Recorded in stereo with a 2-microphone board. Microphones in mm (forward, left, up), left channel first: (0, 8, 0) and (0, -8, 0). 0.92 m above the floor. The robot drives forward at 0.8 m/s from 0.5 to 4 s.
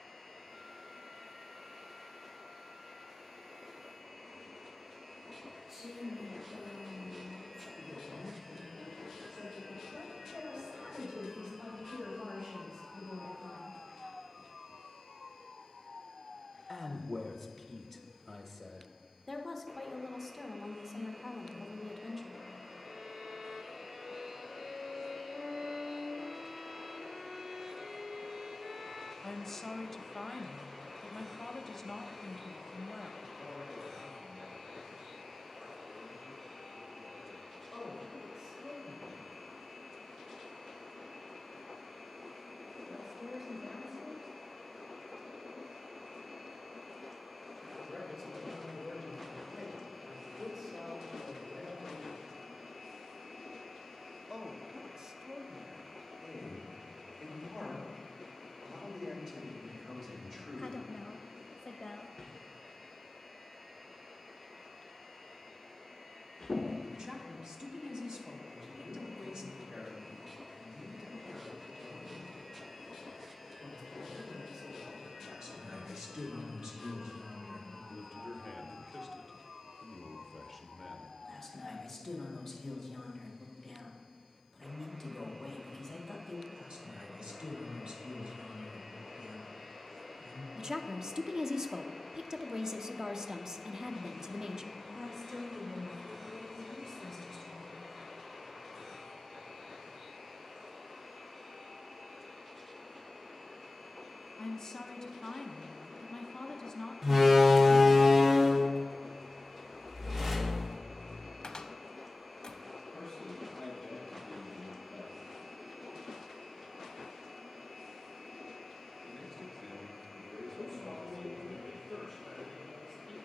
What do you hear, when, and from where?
5.7 s a woman speaking: 15° right (ahead or behind), 1.9 m
7.8 s a woman speaking: 40° right (ahead or behind), 2 m
9.9 s a woman speaking: 60° right (ahead or behind), 3.5 m
16.7 s a man speaking: 5° right (ahead or behind), 0.6 m
19.3 s a woman speaking: centre (ahead or behind), 1.0 m
22.8 s a violin: 50° right (ahead or behind), 1.6 m
29.2 s a woman speaking: 10° left (ahead or behind), 0.5 m
33.2 s a man speaking: 50° right (ahead or behind), 0.8 m
37.7 s a man speaking: 60° right (ahead or behind), 1.5 m
42.9 s a woman speaking: 25° right (ahead or behind), 0.8 m
47.6 s a man speaking: 10° right (ahead or behind), 3 m
54.3 s a man speaking: 45° right (ahead or behind), 0.6 m
56.2 s a man speaking: 10° right (ahead or behind), 2.5 m
60.6 s a woman speaking: 40° left (ahead or behind), 0.5 m
62.2 s a whoosh: 45° left (ahead or behind), 1.1 m
66.9 s a woman speaking: 60° right (ahead or behind), 1.2 m
68.5 s a man speaking: 20° right (ahead or behind), 2.5 m
75.2 s a man speaking: 45° right (ahead or behind), 2 m
77.9 s a man speaking: 15° right (ahead or behind), 0.7 m
81.2 s a man speaking: 10° left (ahead or behind), 1.6 m
86.5 s a man speaking: 65° right (ahead or behind), 1.8 m
90.5 s a woman speaking: 40° right (ahead or behind), 0.5 m
94.9 s a woman speaking: 25° left (ahead or behind), 2 m
104.4 s a woman speaking: 25° left (ahead or behind), 0.7 m
107.0 s a door slam: 15° right (ahead or behind), 1.0 m
111.4 s a cupboard door: 65° left (ahead or behind), 0.5 m
112.9 s a man speaking: 20° left (ahead or behind), 1.4 m
119.0 s a man speaking: 10° left (ahead or behind), 1.5 m
120.6 s a man speaking: 25° left (ahead or behind), 2.5 m